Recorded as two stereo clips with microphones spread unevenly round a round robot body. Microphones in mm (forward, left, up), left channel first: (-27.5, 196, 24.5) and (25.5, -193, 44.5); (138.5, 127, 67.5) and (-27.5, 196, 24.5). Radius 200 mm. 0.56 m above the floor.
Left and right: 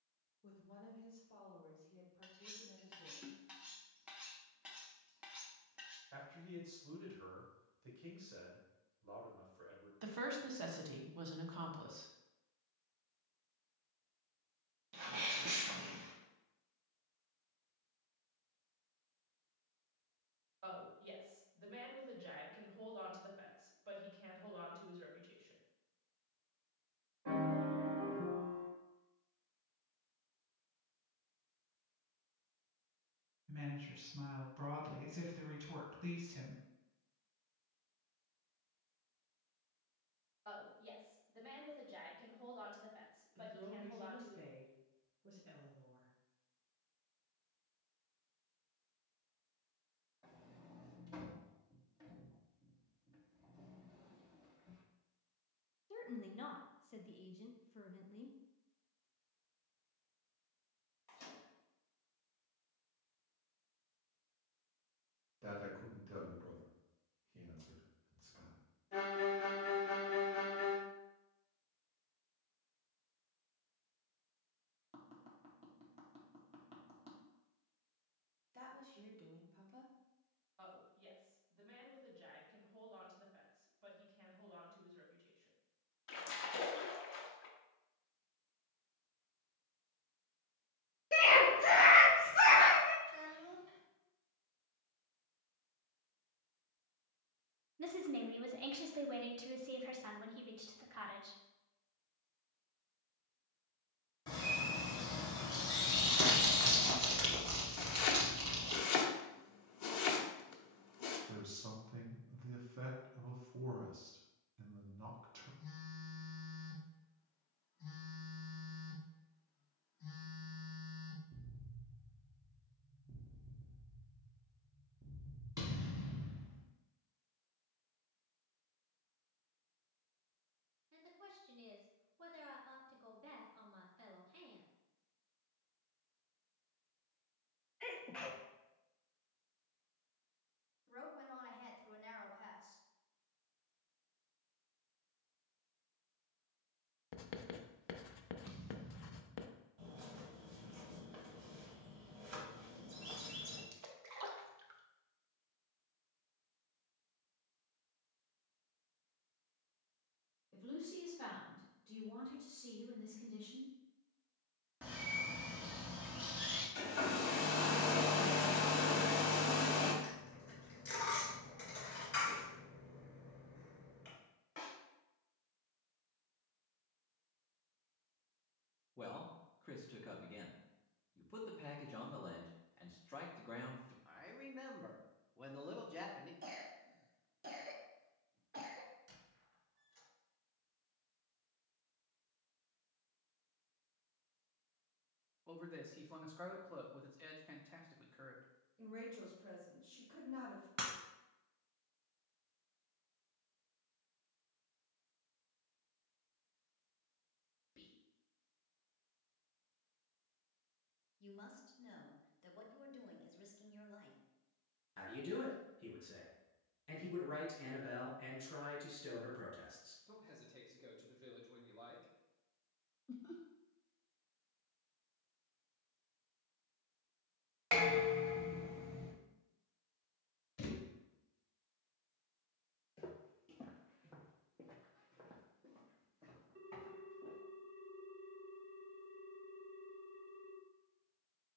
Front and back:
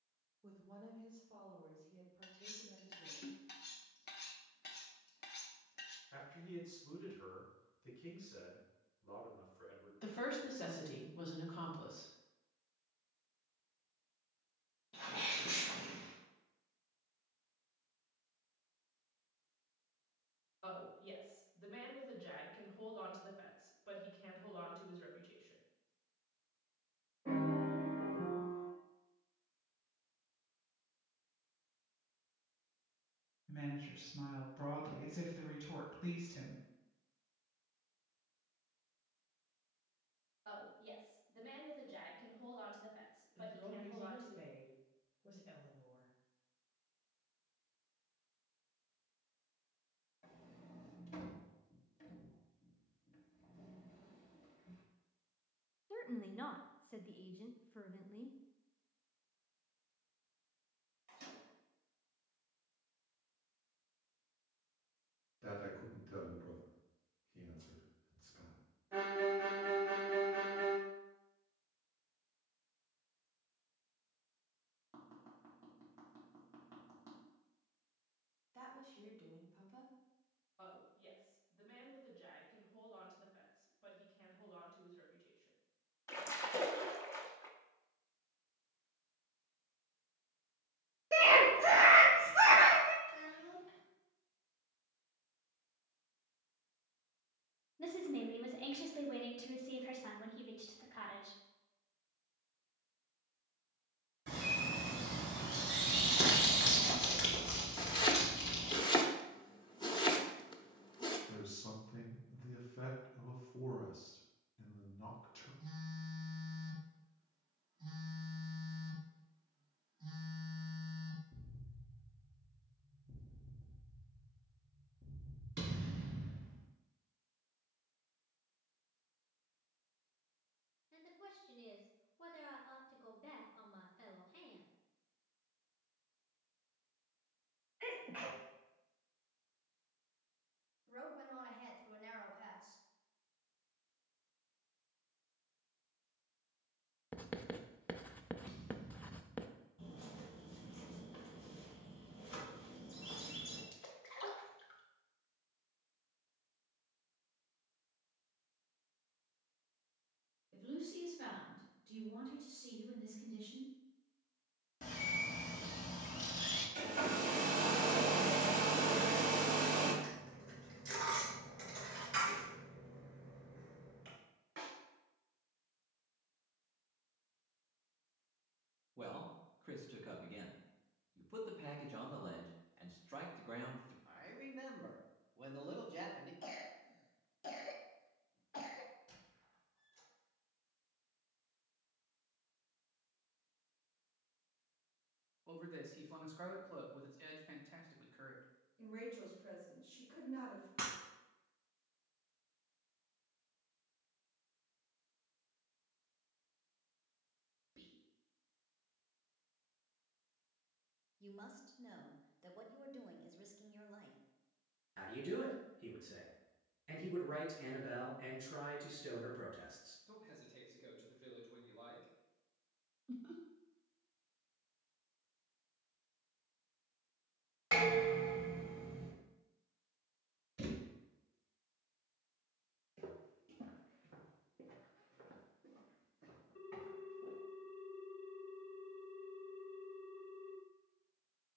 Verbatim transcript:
With one of his followers he had partaken of his work. After he had saluted her, the king said, loud enough for Edward to hear, "The first necessity was an accomplice." Oh, yes. The man with the jag can hold on to the fence, but he can't hold on to his reputation. The manager smiled broadly, as if the retort pleased him. Oh, yes. The man with the jag can hold on to the fence, but he can't hold on to his... maid was Eleanor. Certainly not, said the agent fervently. That I couldn't tell you, brother, he answered and spat. That was your doing, Papa? Oh, yes. The man with the jag can hold on to the fence, but he can't hold on to his reputation. Missus Maylie was anxiously waiting to receive her son when he reached the cottage. There's something the effect of a forest in the nocturne. And the question is whether I ought to go back on my fellow hand. The road went on ahead through a narrow pass. If Lucy is found, do you want her to see you in this condition? Well, Chris took up again. You put the package on the ledge and strike the ground. Th- I remember when the little Japanese... Over this, he flung a scarlet cloak with its edge fantastically curved. In Rachel's presence, she could not have... You must know that what you are doing is risking your life. How do you do it? He would say. And he would write Annabelle and try to stow her protests. Don't hesitate to go to the village when you like.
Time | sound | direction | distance
0.4 | a woman speaking | 125° left | 1.2 m
2.2 | cutlery clinking | 5° left | 0.6 m
6.1 | a man speaking | 55° right | 1.7 m
10.0 | a woman speaking | 70° right | 0.8 m
14.9 | a sneeze | 90° right | 0.8 m
20.6 | a woman speaking | 80° right | 1.7 m
27.2 | a piano | 130° right | 1.6 m
33.5 | a woman speaking | 50° right | 2.0 m
40.5 | a woman speaking | 150° right | 2.5 m
43.4 | a woman speaking | 130° right | 1.1 m
50.2 | a sliding door | 10° right | 1.0 m
55.9 | a woman speaking | 85° left | 0.6 m
61.1 | a microwave | straight behind | 2.5 m
65.4 | a man speaking | 155° right | 2.5 m
68.9 | a violin | 140° left | 1.1 m
74.9 | tapping | 155° right | 0.8 m
78.5 | a woman speaking | 145° right | 1.4 m
80.6 | a woman speaking | 100° right | 1.8 m
86.1 | a splash | 65° left | 0.9 m
91.1 | a scream | 135° left | 1.2 m
93.0 | a child speaking | 90° right | 1.7 m
97.8 | a woman speaking | 105° right | 0.8 m
104.3 | a bird | 175° left | 1.9 m
105.9 | crumpling | 30° right | 0.8 m
107.8 | chopping | 50° left | 0.9 m
111.3 | a man speaking | 85° right | 0.8 m
115.6 | a phone buzzing | 125° left | 1.5 m
121.3 | an explosion | 165° right | 1.2 m
125.6 | a thud | 165° right | 1.8 m
130.9 | a woman speaking | 60° right | 1.2 m
137.8 | a sneeze | 175° left | 0.8 m
140.9 | a woman speaking | 155° left | 1.6 m
147.1 | writing | 60° left | 0.6 m
148.5 | a thud | 130° right | 0.6 m
149.8 | a bird | 80° right | 1.7 m
153.7 | a splash | 35° right | 0.5 m
160.5 | a woman speaking | 170° left | 1.8 m
164.8 | a bird | 5° left | 0.7 m
166.8 | a hair dryer | 145° left | 1.4 m
170.0 | a dropped coin | 175° right | 2 m
174.6 | a snare drum | 165° left | 2.5 m
179.0 | a man speaking | 170° left | 0.8 m
184.1 | a man speaking | 170° right | 0.9 m
186.4 | a cough | 25° right | 0.7 m
189.1 | a squeak | 100° right | 1.6 m
195.5 | a man speaking | 170° right | 0.8 m
198.8 | a woman speaking | 155° right | 1.9 m
200.8 | breaking glass | 140° right | 0.5 m
207.8 | whispering | 140° left | 0.7 m
211.2 | a woman speaking | 100° left | 1.0 m
215.0 | a man speaking | 170° left | 2.5 m
220.1 | a man speaking | 160° right | 1.2 m
223.1 | laughter | 160° left | 0.6 m
227.7 | dishes clattering | 60° right | 1.7 m
230.6 | a thud | 160° left | 1.3 m
233.0 | footsteps | 160° left | 0.5 m
236.6 | a ringtone | 30° right | 0.8 m